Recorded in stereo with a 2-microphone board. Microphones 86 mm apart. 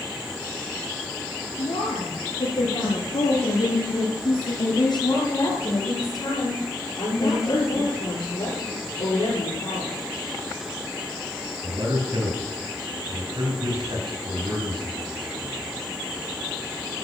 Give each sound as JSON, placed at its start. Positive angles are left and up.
{"t": 1.6, "sound": "a woman speaking", "side_deg": 70, "distance_m": 8.0}
{"t": 7.0, "sound": "a woman speaking", "side_deg": 80, "distance_m": 7.5}
{"t": 11.6, "sound": "a man speaking", "side_deg": -65, "distance_m": 5.0}